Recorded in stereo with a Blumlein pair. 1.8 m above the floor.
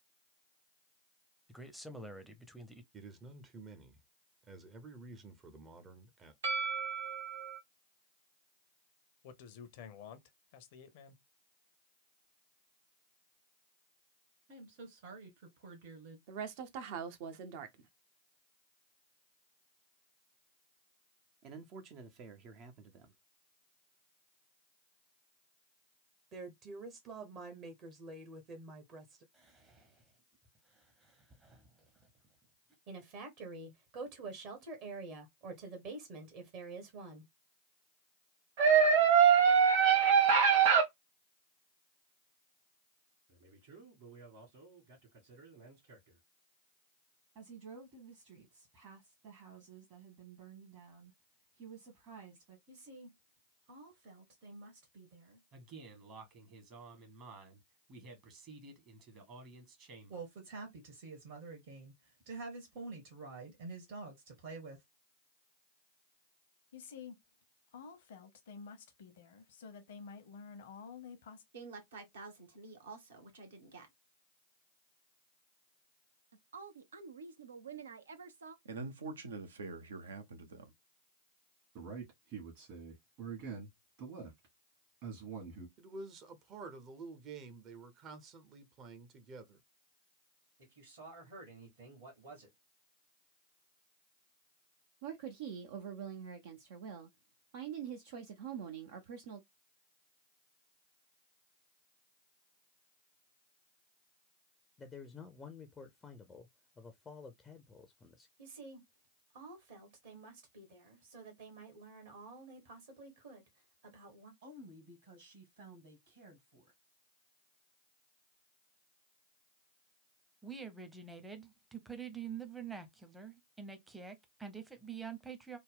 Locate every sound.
1.5 s a man speaking: straight ahead, 0.7 m
2.9 s a man speaking: 25° right, 0.7 m
6.4 s a bell: 65° right, 1.8 m
9.2 s a man speaking: 50° left, 0.7 m
14.5 s a woman speaking: 50° right, 2.0 m
16.3 s a woman speaking: 50° right, 0.7 m
21.4 s a man speaking: 40° right, 0.6 m
26.3 s a woman speaking: 35° right, 0.9 m
29.3 s whispering: 20° right, 0.9 m
32.9 s a woman speaking: 45° right, 1.1 m
38.6 s a scream: 50° right, 1.5 m
43.3 s a man speaking: 50° right, 1.7 m
47.4 s a woman speaking: 40° right, 1.3 m
52.7 s a woman speaking: 50° right, 2.0 m
55.5 s a man speaking: 35° right, 1.2 m
60.1 s a woman speaking: 50° right, 2.0 m
66.7 s a woman speaking: 60° left, 0.9 m
71.5 s a woman speaking: 65° right, 1.2 m
76.3 s a woman speaking: 70° right, 0.7 m
78.7 s a man speaking: 65° right, 0.7 m
81.8 s a man speaking: 45° right, 1.5 m
85.8 s a man speaking: 35° right, 0.8 m
90.6 s a man speaking: 55° right, 1.6 m
95.0 s a woman speaking: 55° right, 0.5 m
104.8 s a man speaking: 15° left, 0.6 m
108.4 s a woman speaking: 60° right, 1.7 m
114.4 s a woman speaking: 60° right, 2.0 m
120.4 s a woman speaking: 10° right, 0.8 m